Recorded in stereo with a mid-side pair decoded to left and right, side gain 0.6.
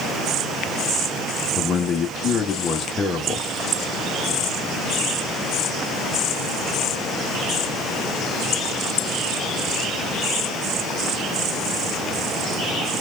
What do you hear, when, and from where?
1.6 s a man speaking: 35° left, 1.4 m